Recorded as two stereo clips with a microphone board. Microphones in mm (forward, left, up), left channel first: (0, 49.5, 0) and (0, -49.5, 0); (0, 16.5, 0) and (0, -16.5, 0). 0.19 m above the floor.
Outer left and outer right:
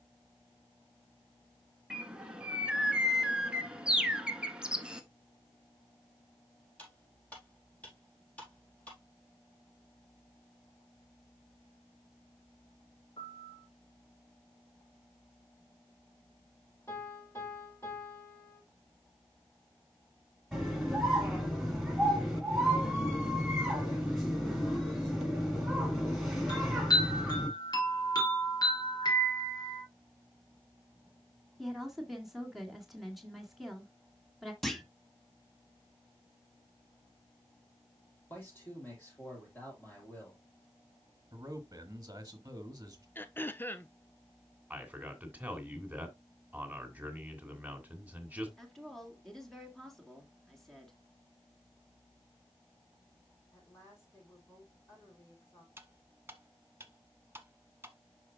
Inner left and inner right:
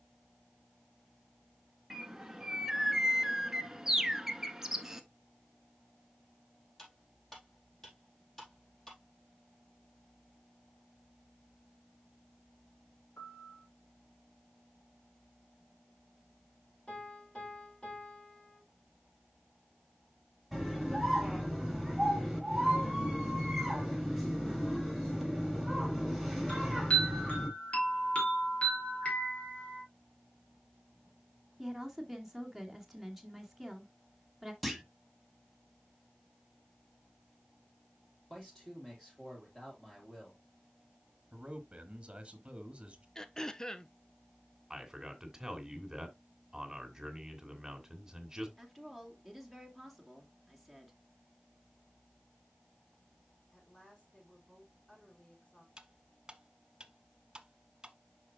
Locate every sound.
1.9 s a bird: 10° right (ahead or behind), 1.2 m
6.8 s cutlery clinking: 15° left (ahead or behind), 4 m
13.2 s a piano: 75° left (ahead or behind), 1.7 m
16.9 s a piano: 30° left (ahead or behind), 5.5 m
20.5 s a scream: centre (ahead or behind), 5 m
26.5 s a chime: 45° left (ahead or behind), 3.5 m
31.6 s a woman speaking: 5° right (ahead or behind), 2.5 m
34.6 s a clunk: centre (ahead or behind), 1.5 m
38.3 s a man speaking: 20° left (ahead or behind), 5.5 m
41.3 s a man speaking: 30° right (ahead or behind), 1.7 m
43.1 s throat clearing: 20° left (ahead or behind), 0.6 m
44.7 s a man speaking: 20° right (ahead or behind), 2.0 m
48.6 s a woman speaking: 5° left (ahead or behind), 2.5 m
53.5 s a woman speaking: 30° left (ahead or behind), 6 m
55.8 s cutlery clinking: 25° right (ahead or behind), 1.1 m